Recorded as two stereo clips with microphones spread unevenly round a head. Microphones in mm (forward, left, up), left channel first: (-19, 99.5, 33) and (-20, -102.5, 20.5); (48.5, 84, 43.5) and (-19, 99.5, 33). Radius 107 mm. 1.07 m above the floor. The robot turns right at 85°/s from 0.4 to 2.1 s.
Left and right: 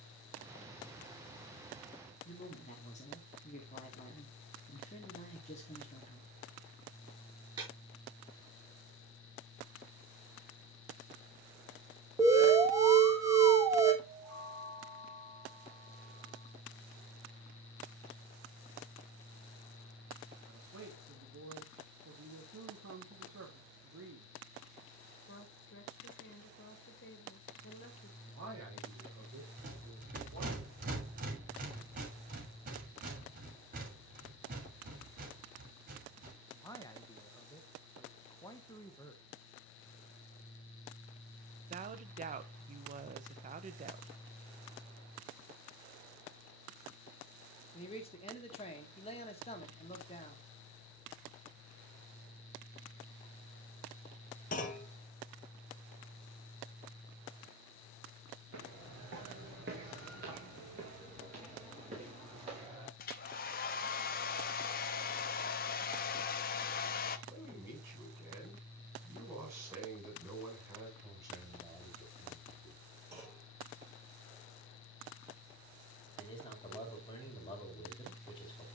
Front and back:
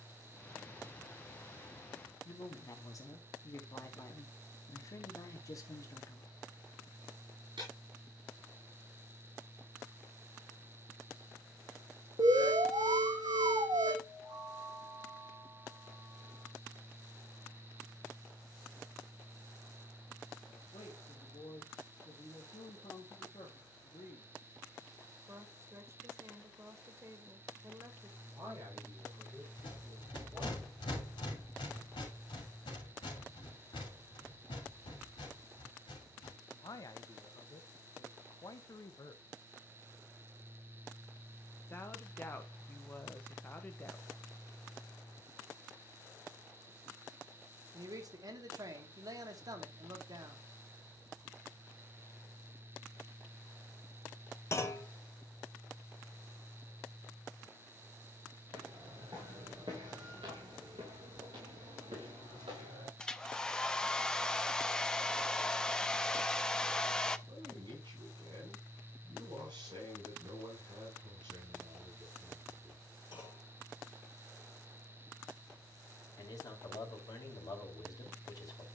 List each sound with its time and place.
2.2 s a woman speaking: 30° left, 1.9 m
7.6 s breaking glass: 160° right, 6.5 m
12.2 s an alarm: 165° right, 1.7 m
14.0 s a chime: 125° right, 4.5 m
20.5 s a man speaking: 60° right, 1.5 m
25.2 s a woman speaking: 125° left, 1.7 m
28.2 s a man speaking: 115° right, 4 m
29.6 s a rattle: 35° right, 3 m
36.5 s a man speaking: 15° left, 1.0 m
41.7 s a woman speaking: 75° right, 0.7 m
47.7 s a man speaking: 150° left, 1.7 m
54.5 s a clunk: 40° left, 1.2 m
58.5 s footsteps: 120° right, 3.5 m; by 62.9 s 155° right, 5.5 m
63.0 s a hair dryer: 55° left, 0.5 m
67.3 s a man speaking: 165° right, 5 m
71.0 s a man speaking: 165° right, 5.5 m
73.1 s a clunk: 10° right, 3 m
76.2 s a man speaking: 20° left, 3 m